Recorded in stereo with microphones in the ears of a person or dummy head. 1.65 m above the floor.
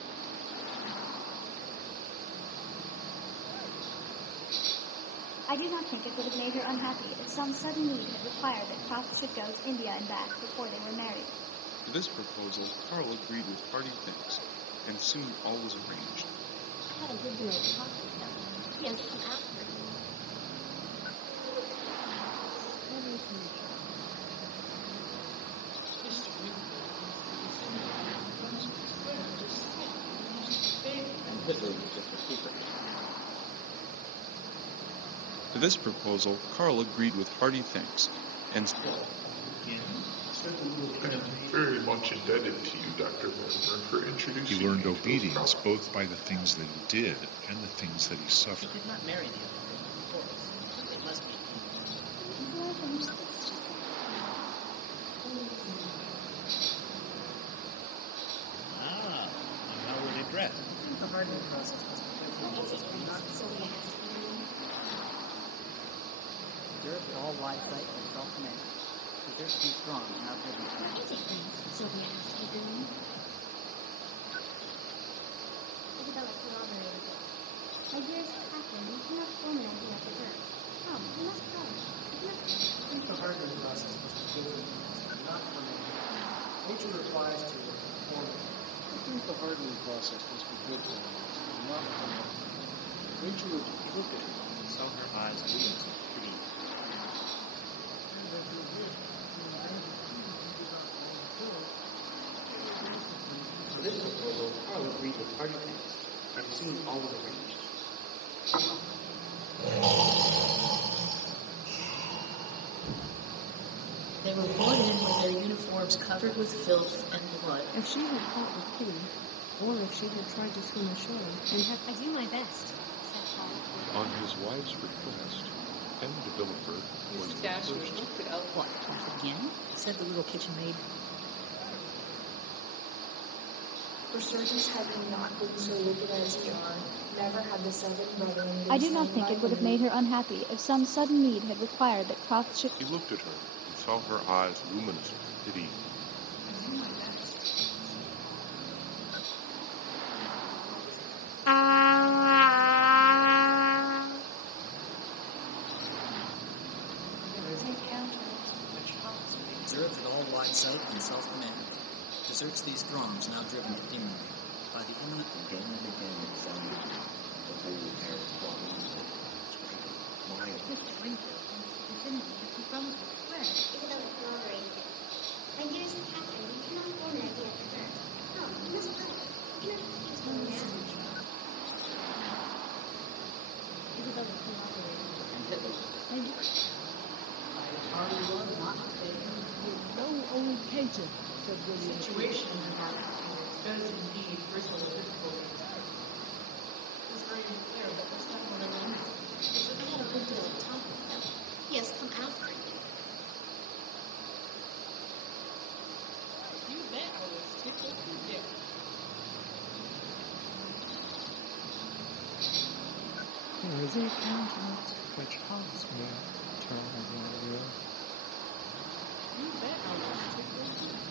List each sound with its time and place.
5.5 s a woman speaking: 10° left (ahead or behind), 2.5 m
11.9 s a man speaking: 60° left (ahead or behind), 1.1 m
16.9 s a woman speaking: 5° left (ahead or behind), 2 m
21.3 s laughter: 55° right (ahead or behind), 3.5 m
22.9 s a woman speaking: 50° right (ahead or behind), 1.0 m
26.0 s a woman speaking: 35° right (ahead or behind), 7 m
31.3 s a man speaking: 25° left (ahead or behind), 1.9 m
35.5 s a man speaking: 70° right (ahead or behind), 0.6 m
38.8 s a man speaking: 50° left (ahead or behind), 9 m
41.0 s a man speaking: 65° right (ahead or behind), 4.5 m
44.5 s a man speaking: 45° right (ahead or behind), 1.0 m
48.6 s a man speaking: 75° right (ahead or behind), 2.5 m
52.2 s a woman speaking: 20° left (ahead or behind), 4.5 m
55.2 s a woman speaking: 25° right (ahead or behind), 9 m
58.7 s a man speaking: 45° left (ahead or behind), 1.3 m
60.7 s a man speaking: 75° left (ahead or behind), 3 m
62.4 s a woman speaking: 85° right, 9 m
66.8 s a man speaking: 5° right (ahead or behind), 1.4 m
70.8 s a woman speaking: 70° left (ahead or behind), 1.5 m
76.0 s a woman speaking: 50° right (ahead or behind), 1.6 m
82.8 s a man speaking: 80° right, 8.5 m
88.9 s a man speaking: 25° right (ahead or behind), 2.5 m
93.8 s a man speaking: 50° left (ahead or behind), 1.9 m
98.1 s a man speaking: 80° left, 0.9 m
103.8 s a man speaking: 5° left (ahead or behind), 5 m
108.5 s snoring: 85° right, 6 m
114.2 s a woman speaking: 75° right (ahead or behind), 3 m
117.7 s a woman speaking: 50° left (ahead or behind), 0.9 m
121.9 s a woman speaking: 35° left (ahead or behind), 1.2 m
123.9 s a man speaking: 25° right (ahead or behind), 0.9 m
127.1 s a woman speaking: 5° left (ahead or behind), 4 m
128.5 s a man speaking: 65° right (ahead or behind), 1.3 m
134.1 s a woman speaking: 60° right (ahead or behind), 5 m
138.7 s a woman speaking: 25° right (ahead or behind), 0.5 m
142.8 s a man speaking: 40° right (ahead or behind), 0.8 m
146.5 s a woman speaking: 45° left (ahead or behind), 9.5 m
151.5 s a trumpet: 80° left, 0.6 m
157.3 s a woman speaking: 10° right (ahead or behind), 4 m
159.7 s a man speaking: 75° left (ahead or behind), 1.7 m
165.3 s a man speaking: 15° right (ahead or behind), 3.5 m
170.7 s a woman speaking: 5° right (ahead or behind), 3 m
173.7 s a woman speaking: 45° right (ahead or behind), 5 m
180.2 s a woman speaking: 75° right (ahead or behind), 9.5 m
184.0 s a woman speaking: 40° left (ahead or behind), 2 m
185.3 s a man speaking: 20° right (ahead or behind), 3.5 m
187.5 s a man speaking: 60° right (ahead or behind), 7 m
189.6 s a woman speaking: 60° right (ahead or behind), 0.7 m
191.8 s a woman speaking: 70° right (ahead or behind), 9 m
197.1 s a woman speaking: 80° right, 7 m
199.8 s a woman speaking: 70° right (ahead or behind), 3.5 m
206.7 s a woman speaking: 35° right (ahead or behind), 4 m
213.6 s a woman speaking: 45° left (ahead or behind), 0.5 m
219.3 s a woman speaking: 75° right (ahead or behind), 1.0 m